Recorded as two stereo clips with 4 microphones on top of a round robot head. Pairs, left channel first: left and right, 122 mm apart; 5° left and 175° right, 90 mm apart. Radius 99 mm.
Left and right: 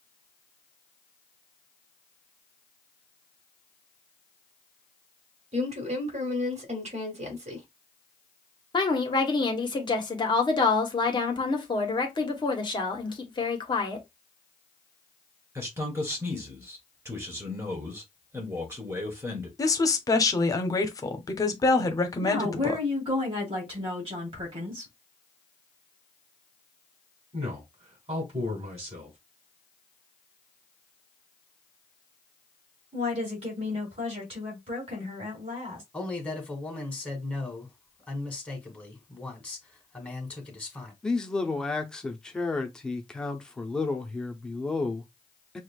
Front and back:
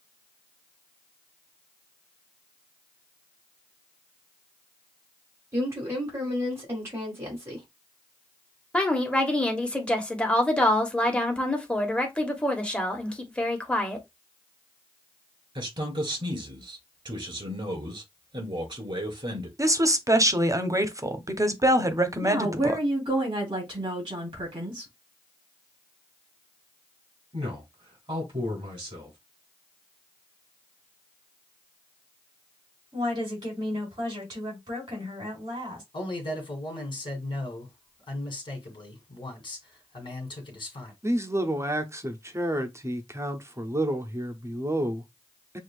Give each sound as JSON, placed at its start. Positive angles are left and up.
{"t": 5.5, "sound": "a woman speaking", "azimuth_deg": -115, "distance_m": 2.5}
{"t": 8.7, "sound": "a woman speaking", "azimuth_deg": 75, "distance_m": 1.6}
{"t": 15.6, "sound": "a man speaking", "azimuth_deg": -155, "distance_m": 2.5}
{"t": 19.6, "sound": "a woman speaking", "azimuth_deg": 140, "distance_m": 1.0}
{"t": 22.2, "sound": "a woman speaking", "azimuth_deg": -135, "distance_m": 4.0}
{"t": 27.3, "sound": "a man speaking", "azimuth_deg": -135, "distance_m": 3.5}
{"t": 32.9, "sound": "a woman speaking", "azimuth_deg": -130, "distance_m": 3.5}
{"t": 35.9, "sound": "a man speaking", "azimuth_deg": 10, "distance_m": 1.9}
{"t": 41.0, "sound": "a man speaking", "azimuth_deg": 170, "distance_m": 1.0}